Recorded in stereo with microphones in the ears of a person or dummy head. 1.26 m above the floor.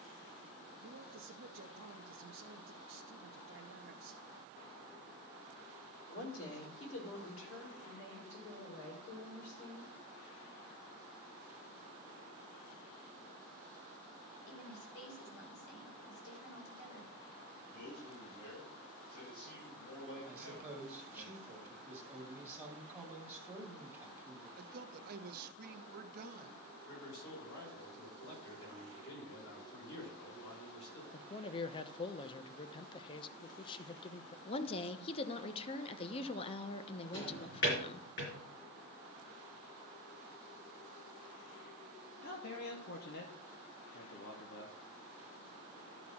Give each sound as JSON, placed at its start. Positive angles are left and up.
{"t": 0.8, "sound": "a man speaking", "side_deg": -60, "distance_m": 0.8}
{"t": 6.1, "sound": "a woman speaking", "side_deg": 75, "distance_m": 3.0}
{"t": 7.8, "sound": "a woman speaking", "side_deg": 80, "distance_m": 4.0}
{"t": 14.5, "sound": "a woman speaking", "side_deg": 85, "distance_m": 4.0}
{"t": 17.7, "sound": "a man speaking", "side_deg": 55, "distance_m": 5.5}
{"t": 20.2, "sound": "a man speaking", "side_deg": -10, "distance_m": 2.5}
{"t": 24.6, "sound": "a man speaking", "side_deg": -55, "distance_m": 1.1}
{"t": 26.9, "sound": "a man speaking", "side_deg": 70, "distance_m": 4.5}
{"t": 31.1, "sound": "a man speaking", "side_deg": 25, "distance_m": 0.7}
{"t": 34.5, "sound": "a woman speaking", "side_deg": 30, "distance_m": 0.8}
{"t": 37.1, "sound": "a drawer", "side_deg": 65, "distance_m": 5.0}
{"t": 42.2, "sound": "a man speaking", "side_deg": 50, "distance_m": 1.1}